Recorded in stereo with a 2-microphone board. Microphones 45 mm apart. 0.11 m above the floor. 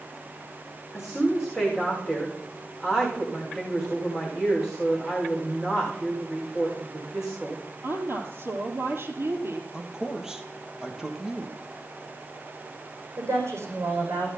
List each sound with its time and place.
0.9 s a woman speaking: 10° right (ahead or behind), 9 m
7.8 s a woman speaking: 65° right (ahead or behind), 2.5 m
9.7 s a man speaking: 10° right (ahead or behind), 2.5 m
13.2 s a woman speaking: 75° right (ahead or behind), 6 m